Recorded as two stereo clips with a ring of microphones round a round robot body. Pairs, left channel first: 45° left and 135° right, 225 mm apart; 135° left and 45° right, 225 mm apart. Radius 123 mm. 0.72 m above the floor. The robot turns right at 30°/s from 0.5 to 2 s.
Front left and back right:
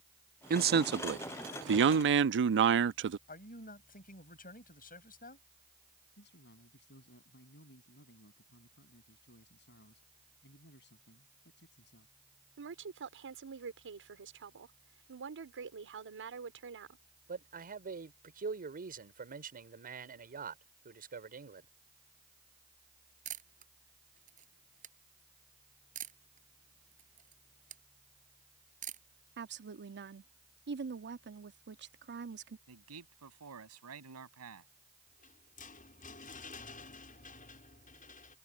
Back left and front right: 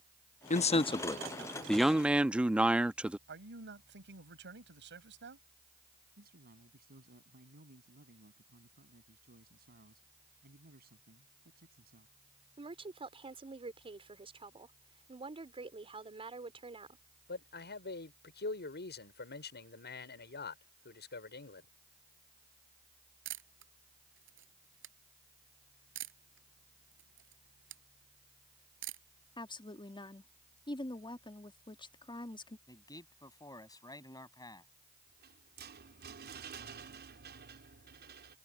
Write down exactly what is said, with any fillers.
Insensibly, the young man drew nigher to the... Are you not thinking of returning to the surface now? Mister Lionel bestows a by no means loving look upon the partner of his joys and sorrows, and he mutters something, but checks himself. The merchant felt handsomely repaid for his trouble, and wondered greatly how the matter would turn out. But I have a peculiar reason for mentioning the man in a yacht who discovered England. Absolutely none. Even the weapon with which the crime was committed. They gaped before us, right in our path.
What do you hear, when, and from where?
0.5 s a man speaking: 175° right; by 3.2 s 130° right
3.3 s a man speaking: 5° right
6.2 s a man speaking: 5° left
12.6 s a woman speaking: 110° right
17.3 s a man speaking: 175° left
23.2 s a camera shutter: 80° right
29.4 s a woman speaking: 160° right
32.7 s a man speaking: 150° right
35.1 s a rattle: 5° right